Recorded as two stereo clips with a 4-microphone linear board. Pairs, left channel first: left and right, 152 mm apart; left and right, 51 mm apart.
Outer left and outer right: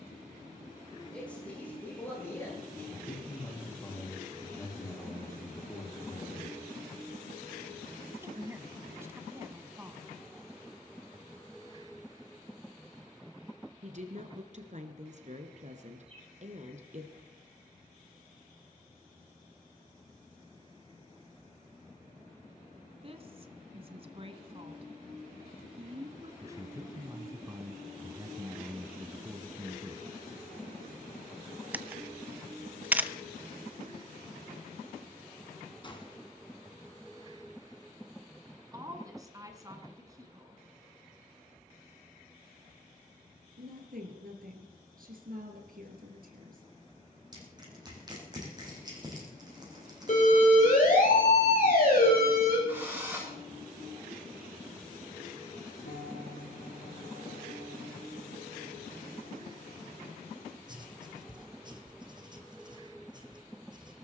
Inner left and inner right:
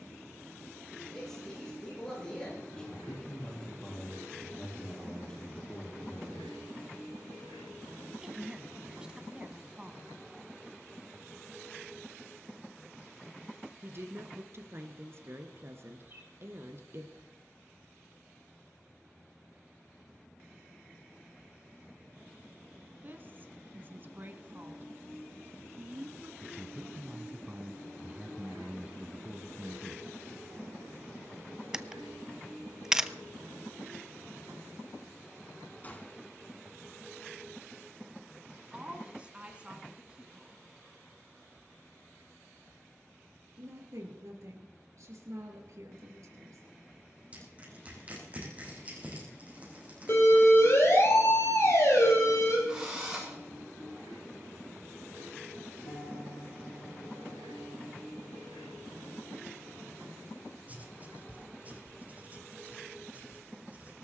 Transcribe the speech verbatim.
Tikman kalau nasi lemak itu aku masih Mycket mjölkfärs, ta med mig far. He did not look to find things very pleasant, and if This is his great fault. He took the microphone and had him go into the recording booth. All this I saw through the keyhole. Nothing, nothing. She smiled at Peter through her tears.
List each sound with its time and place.
1.1 s a man speaking: 5° left (ahead or behind), 9.5 m; by 2.6 s 20° left (ahead or behind), 10 m
2.7 s a man speaking: 15° left (ahead or behind), 5.5 m
8.1 s a woman speaking: 15° right (ahead or behind), 1.2 m
13.8 s a woman speaking: 50° right (ahead or behind), 2 m
16.1 s a bird: 40° right (ahead or behind), 5 m
23.0 s a woman speaking: 40° right (ahead or behind), 1.3 m
26.4 s a man speaking: 20° right (ahead or behind), 1.1 m
31.7 s a camera shutter: 10° right (ahead or behind), 0.5 m
35.8 s a gunshot: 30° left (ahead or behind), 2 m
38.7 s a woman speaking: 20° right (ahead or behind), 2 m
43.6 s a woman speaking: 65° right (ahead or behind), 3.5 m
47.3 s crushing: 25° right (ahead or behind), 5.5 m
50.1 s a siren: 50° left (ahead or behind), 5.5 m; by 52.6 s 70° left (ahead or behind), 5.5 m
52.7 s a drill: 15° right (ahead or behind), 9.5 m
55.9 s a piano: 75° left (ahead or behind), 4.5 m
60.7 s writing: 30° right (ahead or behind), 2.5 m